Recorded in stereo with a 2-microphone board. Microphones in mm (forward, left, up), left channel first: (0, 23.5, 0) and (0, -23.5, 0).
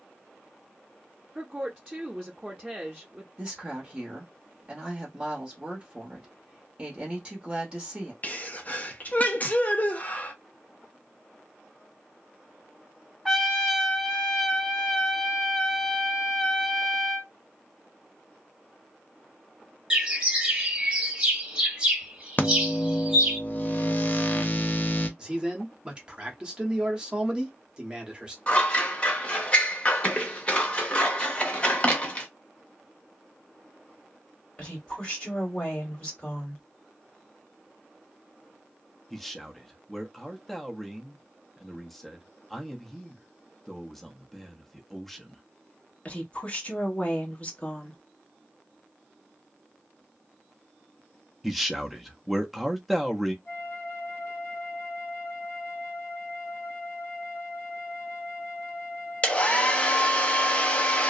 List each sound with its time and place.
1.4 s a woman speaking: 20° right (ahead or behind), 0.6 m
3.4 s a woman speaking: 25° right (ahead or behind), 0.9 m
8.2 s a sneeze: 30° left (ahead or behind), 0.6 m
13.2 s a trumpet: centre (ahead or behind), 1.3 m
19.9 s a bird: 20° right (ahead or behind), 0.8 m
22.4 s a microwave: 40° left (ahead or behind), 0.6 m
25.2 s a man speaking: 20° right (ahead or behind), 0.9 m
28.5 s scissors: 25° left (ahead or behind), 0.7 m
34.6 s a woman speaking: 25° left (ahead or behind), 1.5 m
39.1 s a man speaking: centre (ahead or behind), 0.6 m
46.0 s a woman speaking: 25° left (ahead or behind), 1.1 m
51.4 s a man speaking: 5° right (ahead or behind), 0.5 m
53.5 s a flute: 75° left (ahead or behind), 1.3 m
59.2 s a hair dryer: 25° left (ahead or behind), 0.5 m